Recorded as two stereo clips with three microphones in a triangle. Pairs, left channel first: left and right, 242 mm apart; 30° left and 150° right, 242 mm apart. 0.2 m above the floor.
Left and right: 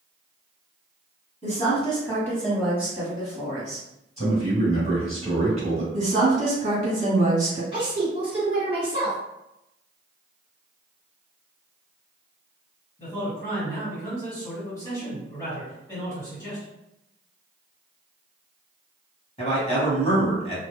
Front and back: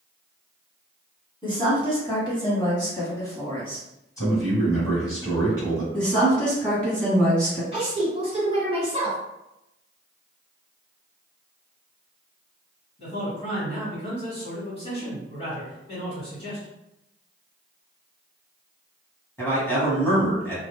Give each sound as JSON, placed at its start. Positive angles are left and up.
{"t": 1.4, "sound": "a woman speaking", "azimuth_deg": 75, "distance_m": 1.2}
{"t": 4.2, "sound": "a man speaking", "azimuth_deg": -40, "distance_m": 2.0}
{"t": 5.9, "sound": "a woman speaking", "azimuth_deg": -55, "distance_m": 1.9}
{"t": 7.7, "sound": "a woman speaking", "azimuth_deg": -125, "distance_m": 1.7}
{"t": 13.0, "sound": "a man speaking", "azimuth_deg": 35, "distance_m": 1.6}
{"t": 19.4, "sound": "a man speaking", "azimuth_deg": 100, "distance_m": 1.2}